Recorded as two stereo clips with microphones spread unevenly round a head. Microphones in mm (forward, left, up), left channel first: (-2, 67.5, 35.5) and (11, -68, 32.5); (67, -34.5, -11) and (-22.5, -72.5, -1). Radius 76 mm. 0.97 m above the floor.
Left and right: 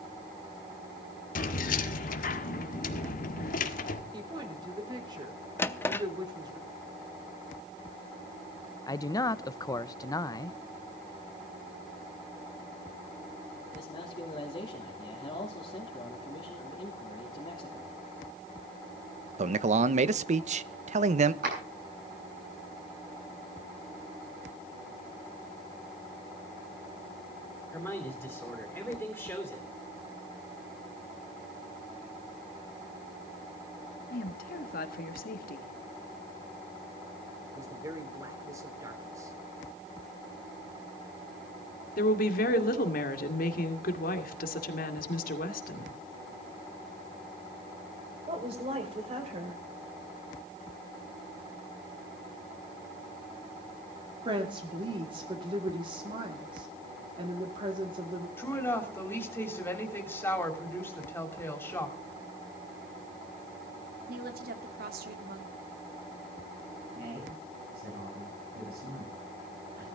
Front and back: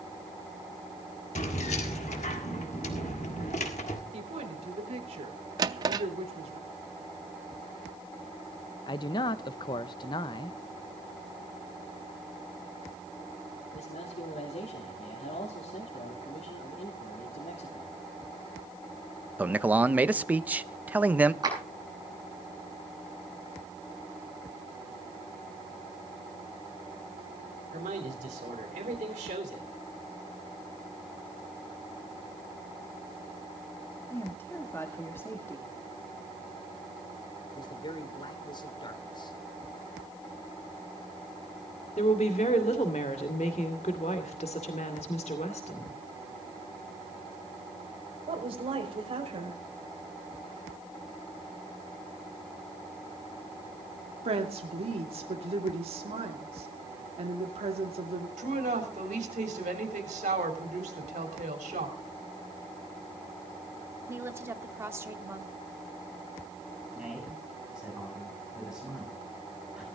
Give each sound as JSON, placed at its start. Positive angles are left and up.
{"t": 1.4, "sound": "keys jangling", "azimuth_deg": 70, "distance_m": 1.7}
{"t": 4.1, "sound": "a woman speaking", "azimuth_deg": -145, "distance_m": 3.5}
{"t": 5.6, "sound": "a drawer", "azimuth_deg": 170, "distance_m": 0.5}
{"t": 8.9, "sound": "a man speaking", "azimuth_deg": 40, "distance_m": 0.7}
{"t": 13.7, "sound": "a man speaking", "azimuth_deg": 35, "distance_m": 3.0}
{"t": 19.4, "sound": "a man speaking", "azimuth_deg": -80, "distance_m": 0.9}
{"t": 21.4, "sound": "a clap", "azimuth_deg": -110, "distance_m": 7.5}
{"t": 27.7, "sound": "a man speaking", "azimuth_deg": 180, "distance_m": 3.0}
{"t": 34.1, "sound": "a woman speaking", "azimuth_deg": 95, "distance_m": 1.8}
{"t": 37.5, "sound": "a man speaking", "azimuth_deg": -15, "distance_m": 3.5}
{"t": 42.0, "sound": "a woman speaking", "azimuth_deg": 75, "distance_m": 2.0}
{"t": 48.3, "sound": "a woman speaking", "azimuth_deg": -135, "distance_m": 5.0}
{"t": 54.2, "sound": "a woman speaking", "azimuth_deg": -140, "distance_m": 2.5}
{"t": 58.4, "sound": "a woman speaking", "azimuth_deg": 170, "distance_m": 3.0}
{"t": 64.1, "sound": "a woman speaking", "azimuth_deg": -95, "distance_m": 2.0}
{"t": 66.9, "sound": "a man speaking", "azimuth_deg": -75, "distance_m": 7.5}